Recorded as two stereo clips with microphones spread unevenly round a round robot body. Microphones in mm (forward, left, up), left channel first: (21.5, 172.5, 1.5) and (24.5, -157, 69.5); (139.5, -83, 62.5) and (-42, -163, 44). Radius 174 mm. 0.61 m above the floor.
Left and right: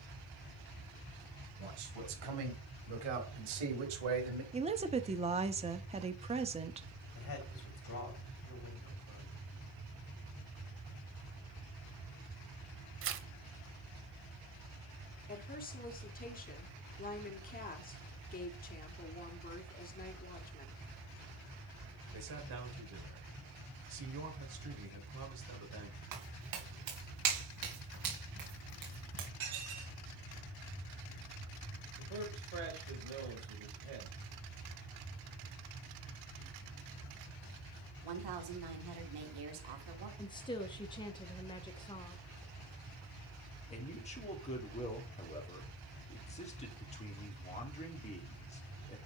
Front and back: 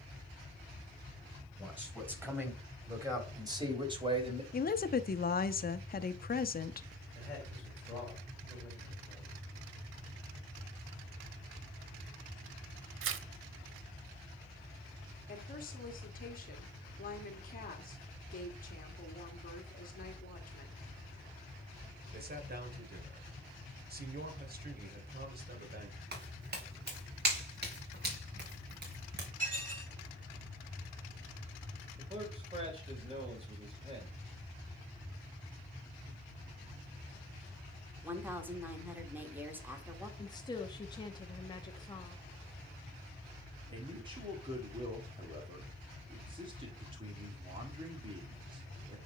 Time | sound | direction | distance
1.6 | a man speaking | 75° right | 4 m
4.5 | a woman speaking | 10° right | 0.8 m
7.2 | a man speaking | 110° left | 3.5 m
13.0 | tearing paper | 140° right | 0.7 m
15.3 | a woman speaking | 55° left | 1.6 m
22.1 | a man speaking | 120° right | 2.5 m
26.1 | footsteps | 115° right | 5.5 m
29.4 | dishes clattering | 110° right | 5.5 m
32.0 | a man speaking | 95° right | 2.5 m
38.0 | a woman speaking | 80° right | 1.7 m
40.2 | a woman speaking | 80° left | 0.7 m
43.7 | a man speaking | 145° left | 1.9 m